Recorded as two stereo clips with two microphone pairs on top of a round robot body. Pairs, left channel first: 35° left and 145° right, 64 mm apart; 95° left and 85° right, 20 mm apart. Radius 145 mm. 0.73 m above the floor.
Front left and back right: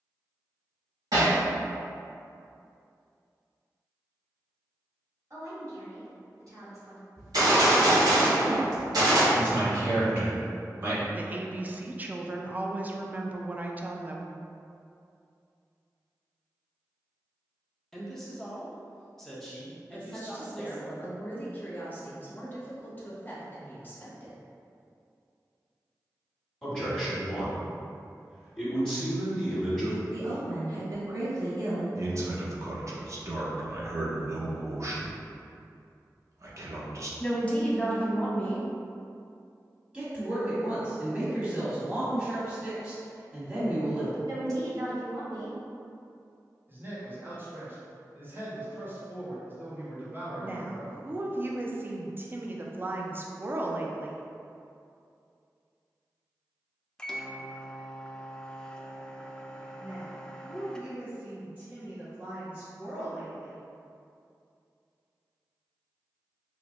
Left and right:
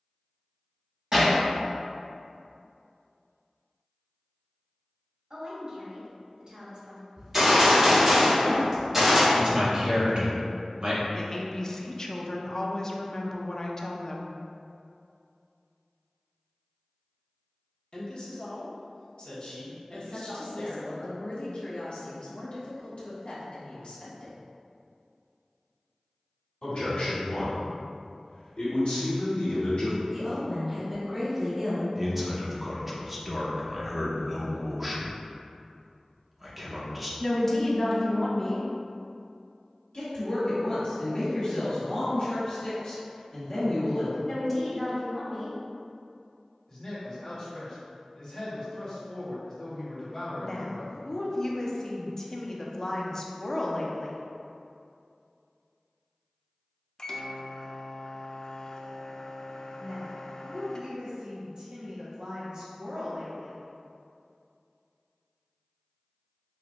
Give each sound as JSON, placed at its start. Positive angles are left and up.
{"t": 1.1, "sound": "hammering", "azimuth_deg": -160, "distance_m": 0.7}
{"t": 5.3, "sound": "a woman speaking", "azimuth_deg": -110, "distance_m": 1.8}
{"t": 7.2, "sound": "a gunshot", "azimuth_deg": -150, "distance_m": 1.4}
{"t": 9.3, "sound": "a man speaking", "azimuth_deg": -95, "distance_m": 1.8}
{"t": 11.2, "sound": "a woman speaking", "azimuth_deg": 145, "distance_m": 0.5}
{"t": 17.9, "sound": "a man speaking", "azimuth_deg": 100, "distance_m": 1.1}
{"t": 19.9, "sound": "a woman speaking", "azimuth_deg": 70, "distance_m": 1.2}
{"t": 26.6, "sound": "a man speaking", "azimuth_deg": 100, "distance_m": 1.8}
{"t": 30.1, "sound": "a woman speaking", "azimuth_deg": -145, "distance_m": 0.9}
{"t": 31.9, "sound": "a man speaking", "azimuth_deg": -145, "distance_m": 0.9}
{"t": 37.2, "sound": "a woman speaking", "azimuth_deg": 10, "distance_m": 1.0}
{"t": 39.9, "sound": "a woman speaking", "azimuth_deg": 130, "distance_m": 1.7}
{"t": 44.2, "sound": "a woman speaking", "azimuth_deg": -170, "distance_m": 1.2}
{"t": 46.7, "sound": "a man speaking", "azimuth_deg": 155, "distance_m": 1.3}
{"t": 50.4, "sound": "a woman speaking", "azimuth_deg": 155, "distance_m": 0.5}
{"t": 57.0, "sound": "a microwave", "azimuth_deg": 50, "distance_m": 0.5}
{"t": 59.8, "sound": "a woman speaking", "azimuth_deg": -80, "distance_m": 1.1}